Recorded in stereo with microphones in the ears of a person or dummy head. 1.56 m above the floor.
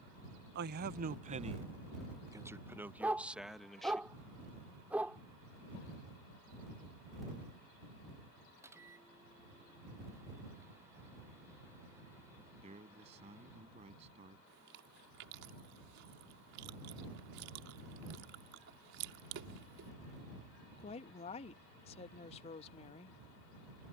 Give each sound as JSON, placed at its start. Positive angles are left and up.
{"t": 0.6, "sound": "a man speaking", "side_deg": -60}
{"t": 3.0, "sound": "a dog barking", "side_deg": -10}
{"t": 8.6, "sound": "a microwave", "side_deg": -10}
{"t": 12.6, "sound": "a man speaking", "side_deg": -35}
{"t": 14.5, "sound": "chewing", "side_deg": -60}
{"t": 20.8, "sound": "a woman speaking", "side_deg": 30}